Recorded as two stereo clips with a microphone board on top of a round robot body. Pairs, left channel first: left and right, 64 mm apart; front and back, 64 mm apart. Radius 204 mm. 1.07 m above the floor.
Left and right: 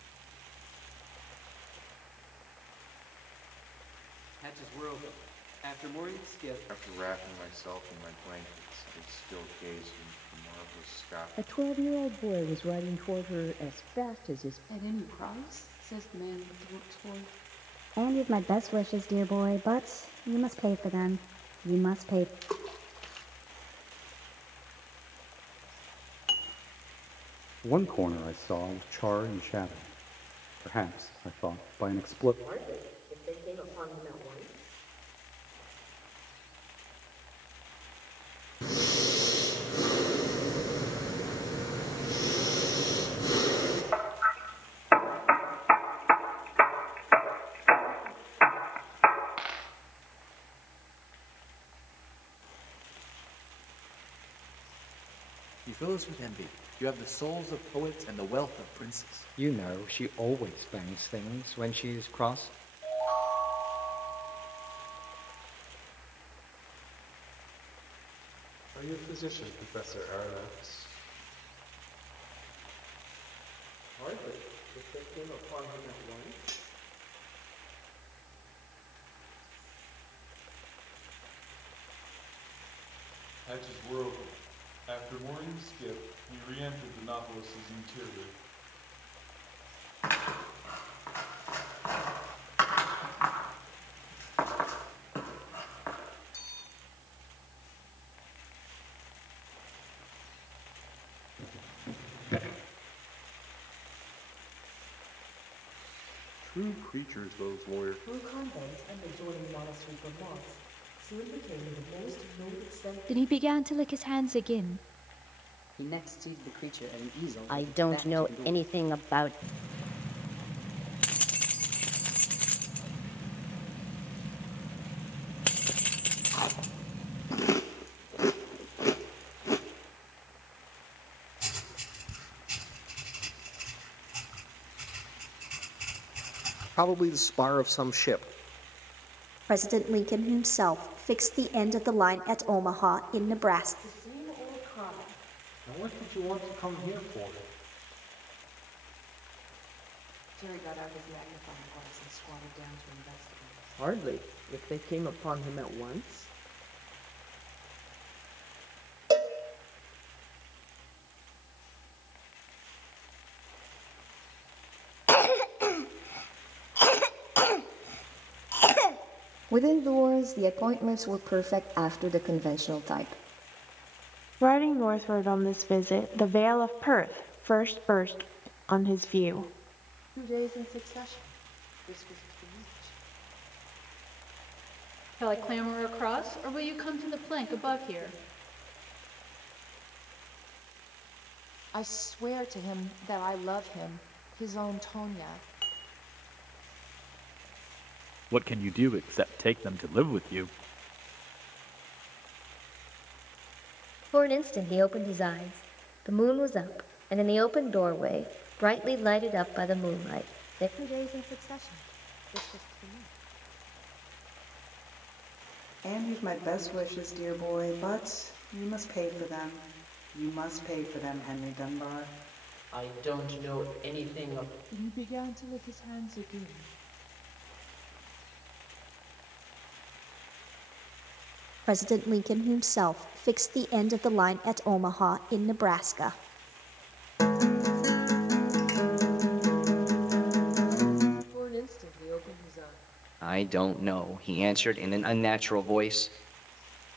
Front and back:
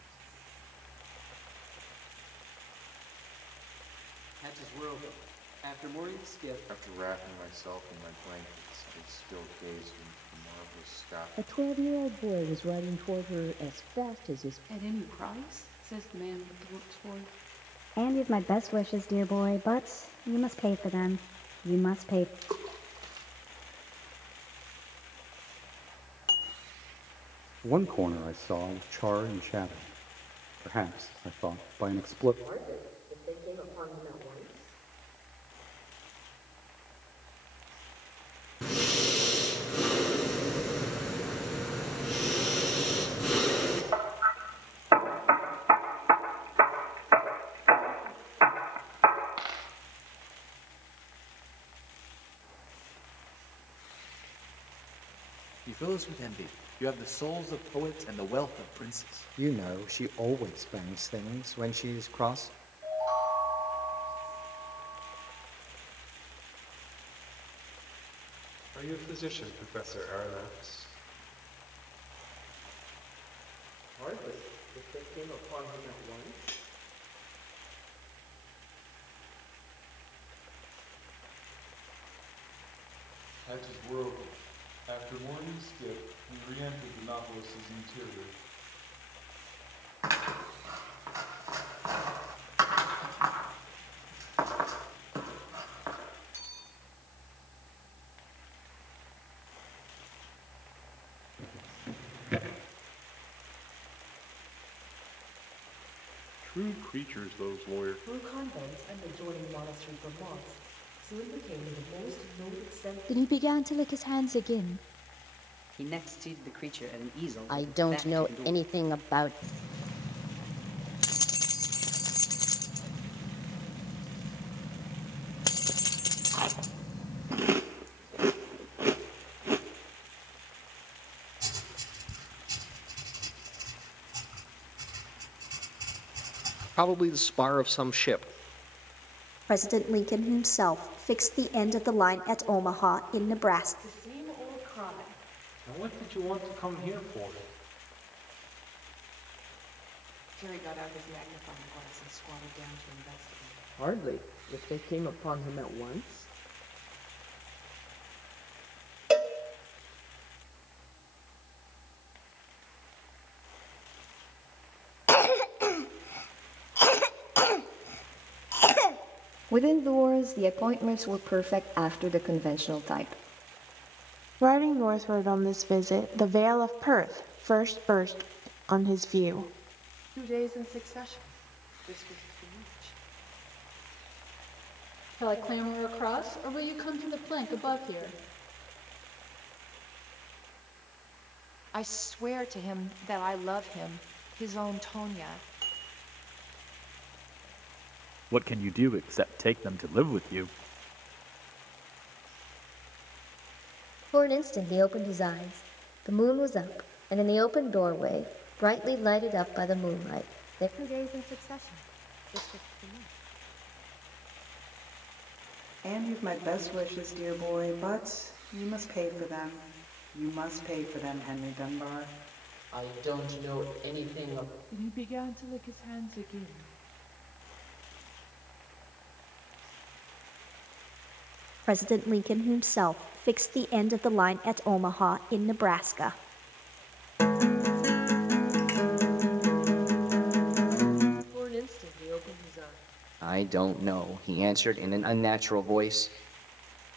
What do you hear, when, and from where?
4.4 s a man speaking: 150° left, 4 m
6.7 s a man speaking: 165° left, 3.5 m
11.4 s a woman speaking: 165° left, 0.7 m
14.7 s a woman speaking: 105° left, 2.5 m
18.0 s a woman speaking: 50° right, 0.5 m
22.4 s a splash: 175° left, 2.5 m
26.3 s dishes clattering: 5° left, 2.5 m
27.6 s a man speaking: 135° left, 0.9 m
32.4 s a woman speaking: straight behind, 5 m
38.6 s breathing: 85° left, 9 m
43.9 s hammering: 175° left, 2.5 m
49.4 s a dropped coin: 165° right, 0.8 m
55.7 s a man speaking: 45° left, 2 m
59.4 s a man speaking: 150° left, 1.2 m
62.8 s a chime: 145° left, 8 m
68.8 s a man speaking: 85° left, 4 m
74.0 s a woman speaking: 85° left, 5 m
76.5 s cutlery clinking: 55° right, 1.1 m
83.5 s a man speaking: 170° right, 7.5 m
90.0 s scissors: 145° left, 4.5 m
96.3 s a bell: 130° left, 8 m
101.4 s a drawer: 110° left, 4 m
106.4 s a man speaking: 65° left, 2 m
108.1 s a woman speaking: 105° left, 6 m
113.1 s a woman speaking: 15° right, 0.8 m
115.8 s a man speaking: 85° left, 2.5 m
117.5 s a woman speaking: 35° left, 0.6 m
119.4 s keys jangling: 20° left, 0.7 m
126.3 s chewing: 130° left, 0.8 m
131.4 s writing: 170° right, 2.5 m
136.8 s a man speaking: 70° left, 0.8 m
139.5 s a woman speaking: 45° right, 1.2 m
143.8 s a woman speaking: 105° left, 7 m
145.7 s a man speaking: 80° left, 4.5 m
150.4 s a woman speaking: 95° left, 4 m
153.8 s a woman speaking: 10° right, 1.0 m
159.1 s a cowbell: 105° right, 0.6 m
165.1 s a cough: 45° left, 1.0 m
169.5 s a woman speaking: 125° right, 1.1 m
174.4 s a woman speaking: 150° left, 0.9 m
180.2 s a woman speaking: 100° left, 3 m
185.2 s a woman speaking: 15° left, 3 m
191.7 s a woman speaking: 85° left, 1.1 m
195.6 s dishes clattering: 165° left, 3 m
198.3 s a man speaking: 140° right, 0.6 m
204.1 s a woman speaking: 20° left, 1.4 m
210.8 s a woman speaking: 50° left, 1.1 m
212.4 s a snare drum: 165° left, 5 m
215.8 s a woman speaking: 130° left, 3.5 m
222.7 s a woman speaking: 155° left, 7 m
224.7 s a woman speaking: 60° left, 2 m
231.7 s a woman speaking: 120° right, 0.6 m
237.2 s a guitar: 55° left, 0.8 m
241.3 s a woman speaking: 95° left, 2 m
243.2 s a man speaking: 170° left, 1.0 m